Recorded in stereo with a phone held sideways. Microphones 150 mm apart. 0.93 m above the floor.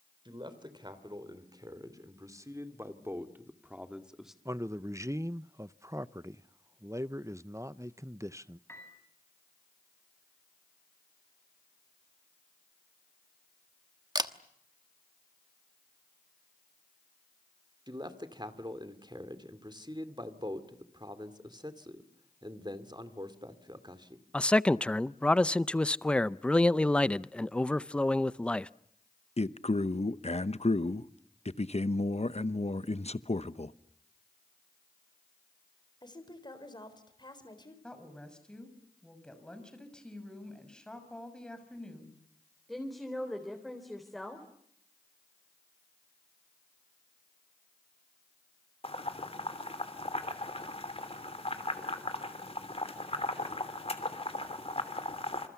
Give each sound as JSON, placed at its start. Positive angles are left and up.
{"t": 0.2, "sound": "a man speaking", "side_deg": -30, "distance_m": 3.5}
{"t": 4.5, "sound": "a man speaking", "side_deg": -20, "distance_m": 0.6}
{"t": 8.7, "sound": "a piano", "side_deg": 15, "distance_m": 7.5}
{"t": 14.2, "sound": "a camera shutter", "side_deg": -25, "distance_m": 1.2}
{"t": 17.9, "sound": "a man speaking", "side_deg": -30, "distance_m": 2.5}
{"t": 24.3, "sound": "a man speaking", "side_deg": 5, "distance_m": 0.5}
{"t": 29.4, "sound": "a man speaking", "side_deg": 45, "distance_m": 0.9}
{"t": 36.0, "sound": "a woman speaking", "side_deg": 30, "distance_m": 4.0}
{"t": 37.8, "sound": "a woman speaking", "side_deg": 5, "distance_m": 6.0}
{"t": 42.7, "sound": "a woman speaking", "side_deg": 0, "distance_m": 3.5}
{"t": 48.8, "sound": "boiling", "side_deg": 40, "distance_m": 2.5}